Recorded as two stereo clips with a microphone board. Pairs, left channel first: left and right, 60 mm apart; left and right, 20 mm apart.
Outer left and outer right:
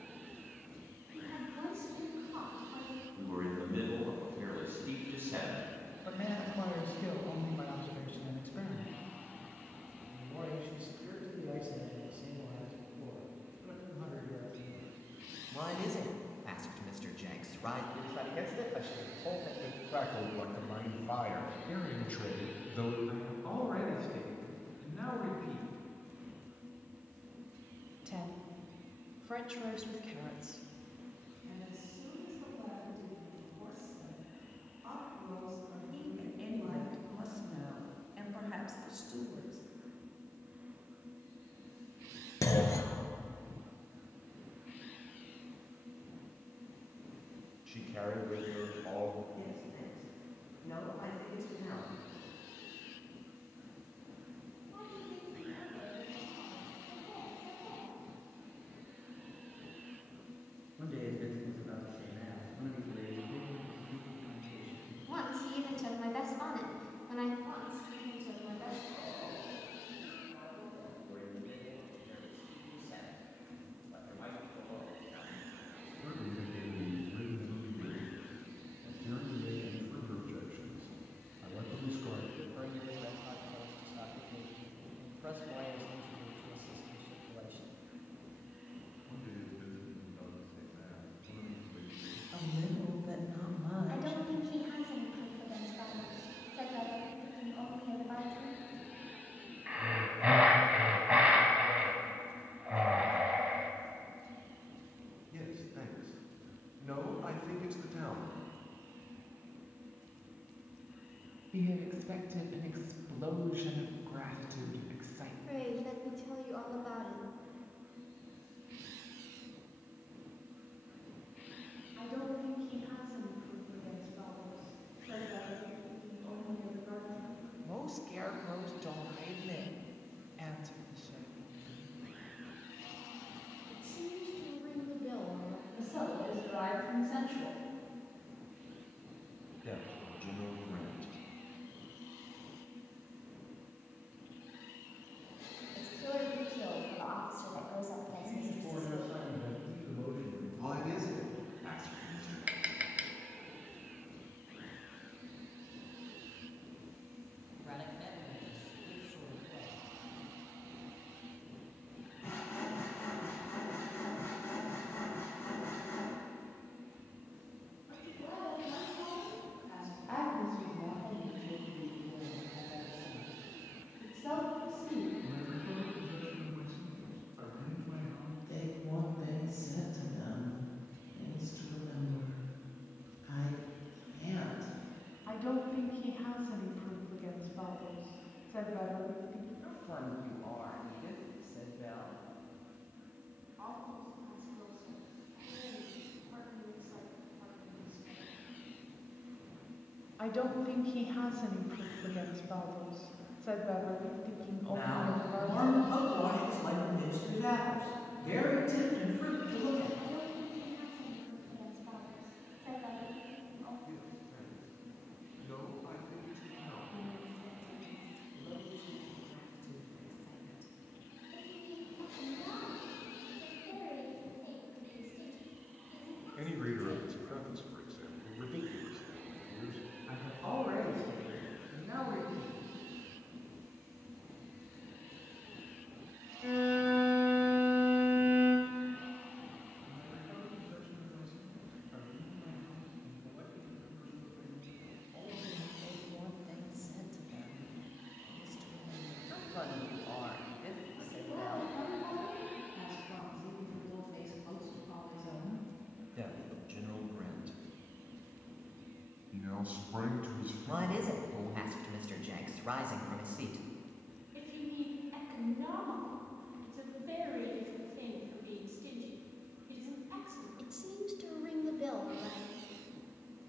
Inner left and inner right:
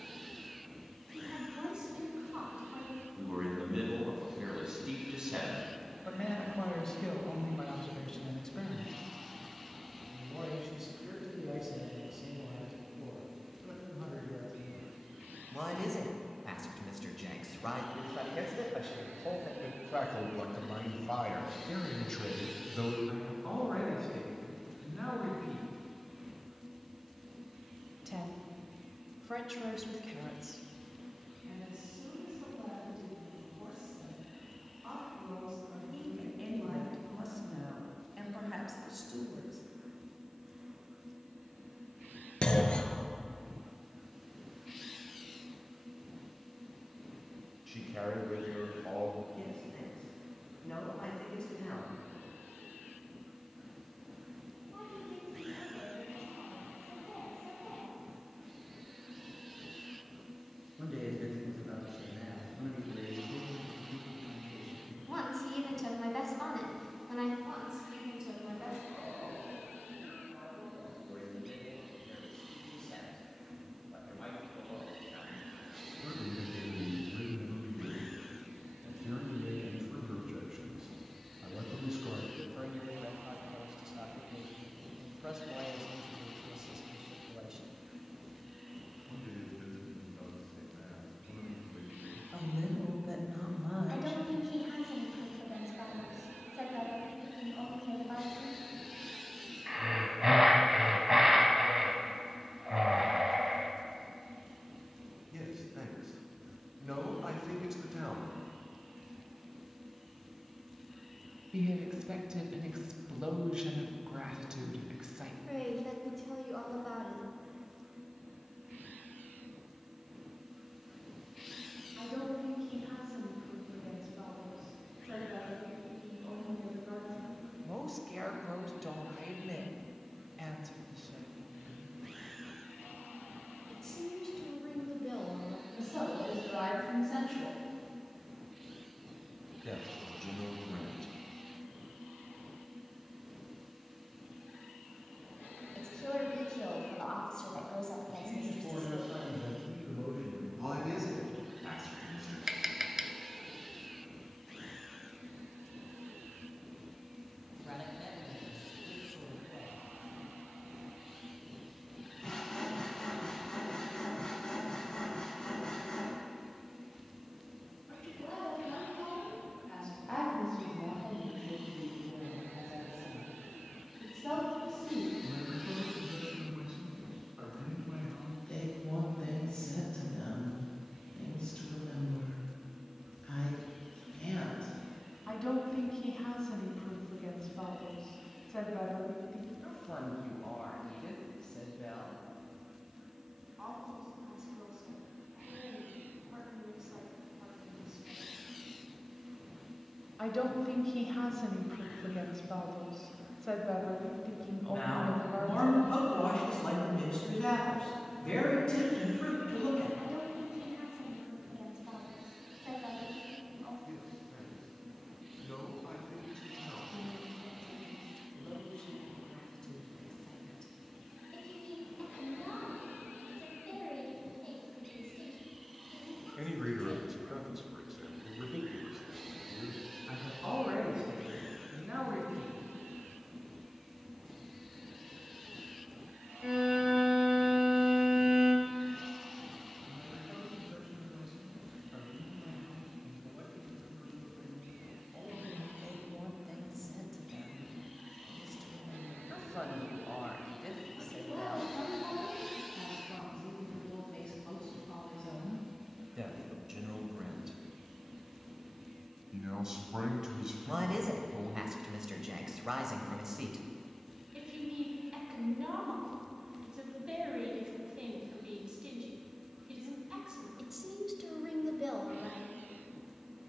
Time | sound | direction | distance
1.1 | a woman speaking | 50° right (ahead or behind) | 2 m
3.2 | a man speaking | 40° right (ahead or behind) | 2 m
6.0 | a man speaking | 30° left (ahead or behind) | 1.3 m
10.1 | a man speaking | 20° right (ahead or behind) | 2.5 m
15.5 | a man speaking | 5° left (ahead or behind) | 1.1 m
17.9 | a man speaking | 15° left (ahead or behind) | 0.9 m
19.6 | a man speaking | 35° left (ahead or behind) | 1.2 m
21.7 | a man speaking | 25° left (ahead or behind) | 1.2 m
23.1 | a man speaking | 15° left (ahead or behind) | 2.5 m
28.1 | a woman speaking | 15° right (ahead or behind) | 1.0 m
31.4 | a woman speaking | 60° right (ahead or behind) | 3 m
35.9 | a woman speaking | 10° right (ahead or behind) | 1.7 m
42.4 | a clunk | 70° left (ahead or behind) | 0.7 m
47.7 | a man speaking | 5° right (ahead or behind) | 1.1 m
49.3 | a man speaking | 60° left (ahead or behind) | 1.9 m
54.7 | a woman speaking | 15° left (ahead or behind) | 2 m
60.8 | a man speaking | 15° right (ahead or behind) | 3 m
65.1 | a woman speaking | 10° left (ahead or behind) | 1.7 m
67.4 | a woman speaking | 35° right (ahead or behind) | 3 m
68.9 | a woman speaking | 20° right (ahead or behind) | 4 m
71.0 | a man speaking | 40° left (ahead or behind) | 1.9 m
76.0 | a man speaking | 30° right (ahead or behind) | 1.5 m
82.3 | a man speaking | 30° right (ahead or behind) | 1.1 m
89.1 | a man speaking | 30° left (ahead or behind) | 1.8 m
92.3 | a woman speaking | 15° right (ahead or behind) | 1.3 m
93.9 | a woman speaking | 5° right (ahead or behind) | 1.8 m
99.7 | breathing | 20° right (ahead or behind) | 1.0 m
105.3 | a man speaking | 20° right (ahead or behind) | 1.4 m
111.5 | a woman speaking | 40° right (ahead or behind) | 1.1 m
115.5 | a woman speaking | 5° left (ahead or behind) | 0.9 m
122.0 | a woman speaking | 20° right (ahead or behind) | 3.5 m
127.6 | a woman speaking | centre (ahead or behind) | 0.9 m
133.7 | a woman speaking | 25° left (ahead or behind) | 0.9 m
135.7 | a woman speaking | 20° left (ahead or behind) | 2.5 m
139.6 | a man speaking | 25° left (ahead or behind) | 1.0 m
145.8 | a woman speaking | 45° left (ahead or behind) | 1.3 m
148.1 | a man speaking | 25° right (ahead or behind) | 1.2 m
150.5 | a man speaking | 15° right (ahead or behind) | 3 m
152.5 | tapping | 25° right (ahead or behind) | 0.5 m
157.6 | a man speaking | centre (ahead or behind) | 1.4 m
162.2 | sawing | 45° left (ahead or behind) | 2 m
167.9 | a woman speaking | 60° left (ahead or behind) | 3.5 m
170.1 | a woman speaking | 15° left (ahead or behind) | 1.8 m
175.2 | a man speaking | 60° right (ahead or behind) | 3.5 m
178.5 | a woman speaking | 75° left (ahead or behind) | 4 m
185.3 | a woman speaking | 30° left (ahead or behind) | 1.8 m
189.6 | a woman speaking | 40° left (ahead or behind) | 1.1 m
193.6 | a woman speaking | 35° right (ahead or behind) | 2 m
200.2 | a woman speaking | 15° left (ahead or behind) | 1.2 m
204.7 | a man speaking | 50° left (ahead or behind) | 3.5 m
210.0 | a woman speaking | 50° right (ahead or behind) | 2 m
213.8 | a man speaking | 45° left (ahead or behind) | 2 m
216.9 | a woman speaking | 40° left (ahead or behind) | 2 m
221.3 | a woman speaking | 55° left (ahead or behind) | 2 m
226.4 | a man speaking | 15° right (ahead or behind) | 1.0 m
230.1 | a man speaking | 60° right (ahead or behind) | 2.5 m
236.4 | a violin | 35° right (ahead or behind) | 1.2 m
239.9 | a man speaking | 15° right (ahead or behind) | 1.6 m
245.8 | a woman speaking | centre (ahead or behind) | 1.3 m
249.3 | a woman speaking | 25° left (ahead or behind) | 1.0 m
250.9 | a woman speaking | 70° left (ahead or behind) | 4 m
256.1 | a man speaking | 25° right (ahead or behind) | 1.3 m
259.3 | a man speaking | 30° right (ahead or behind) | 1.4 m
260.6 | a man speaking | 25° right (ahead or behind) | 1.0 m
264.3 | a woman speaking | 50° right (ahead or behind) | 2 m
270.6 | a woman speaking | 10° right (ahead or behind) | 1.0 m